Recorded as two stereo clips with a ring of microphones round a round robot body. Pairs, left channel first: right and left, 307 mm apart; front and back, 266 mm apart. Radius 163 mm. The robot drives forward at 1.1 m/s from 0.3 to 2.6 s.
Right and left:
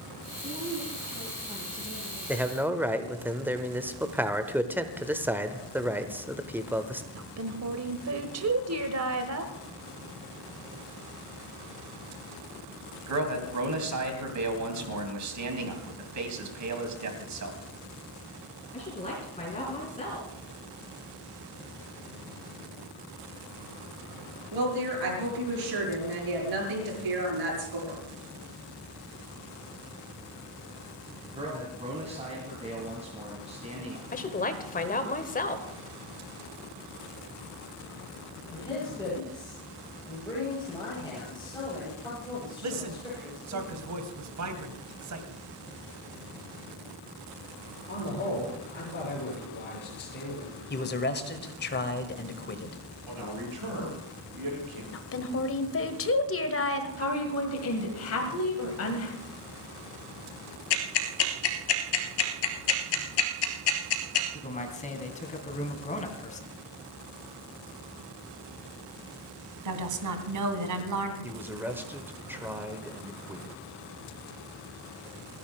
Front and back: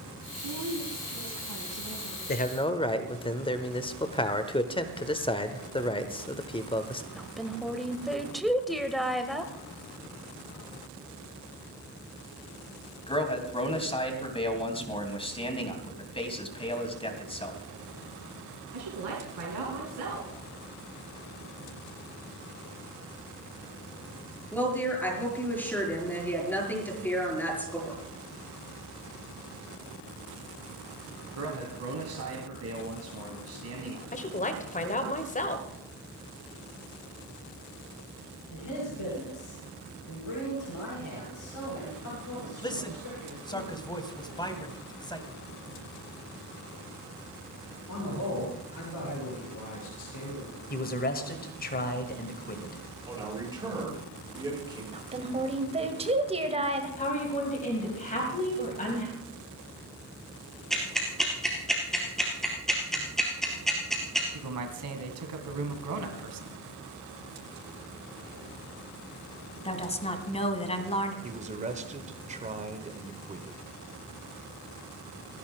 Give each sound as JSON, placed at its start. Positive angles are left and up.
{"t": 0.4, "sound": "a woman speaking", "azimuth_deg": 155, "distance_m": 8.5}
{"t": 2.3, "sound": "a man speaking", "azimuth_deg": 10, "distance_m": 1.2}
{"t": 7.2, "sound": "a woman speaking", "azimuth_deg": 90, "distance_m": 1.3}
{"t": 13.1, "sound": "a man speaking", "azimuth_deg": 65, "distance_m": 3.0}
{"t": 18.7, "sound": "a woman speaking", "azimuth_deg": -160, "distance_m": 3.5}
{"t": 24.5, "sound": "a woman speaking", "azimuth_deg": 85, "distance_m": 6.5}
{"t": 31.3, "sound": "a man speaking", "azimuth_deg": 160, "distance_m": 2.5}
{"t": 34.1, "sound": "a woman speaking", "azimuth_deg": -45, "distance_m": 1.5}
{"t": 38.5, "sound": "a man speaking", "azimuth_deg": -15, "distance_m": 10.0}
{"t": 42.6, "sound": "a man speaking", "azimuth_deg": 70, "distance_m": 2.5}
{"t": 47.9, "sound": "a man speaking", "azimuth_deg": -30, "distance_m": 8.0}
{"t": 50.7, "sound": "a man speaking", "azimuth_deg": -45, "distance_m": 1.6}
{"t": 53.1, "sound": "a man speaking", "azimuth_deg": 105, "distance_m": 9.0}
{"t": 54.9, "sound": "a woman speaking", "azimuth_deg": -120, "distance_m": 1.5}
{"t": 57.0, "sound": "a woman speaking", "azimuth_deg": -60, "distance_m": 2.5}
{"t": 60.7, "sound": "ticking", "azimuth_deg": -90, "distance_m": 1.8}
{"t": 64.3, "sound": "a man speaking", "azimuth_deg": -155, "distance_m": 2.5}
{"t": 69.7, "sound": "a woman speaking", "azimuth_deg": 65, "distance_m": 2.5}
{"t": 71.2, "sound": "a man speaking", "azimuth_deg": 165, "distance_m": 1.4}